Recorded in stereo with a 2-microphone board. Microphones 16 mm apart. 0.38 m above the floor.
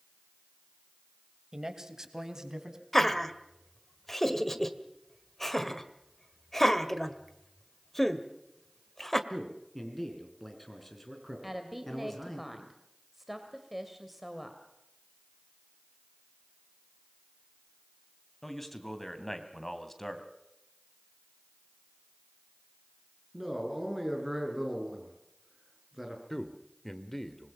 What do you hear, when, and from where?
1.5 s a man speaking: 30° right (ahead or behind), 2 m; by 2.8 s 35° right (ahead or behind), 4 m
2.9 s laughter: 20° left (ahead or behind), 1.6 m
9.3 s a man speaking: 10° left (ahead or behind), 4 m
11.4 s a woman speaking: 5° right (ahead or behind), 2.0 m
18.4 s a man speaking: 10° left (ahead or behind), 3 m
23.3 s a man speaking: 5° right (ahead or behind), 6 m
26.3 s a man speaking: 15° left (ahead or behind), 1.5 m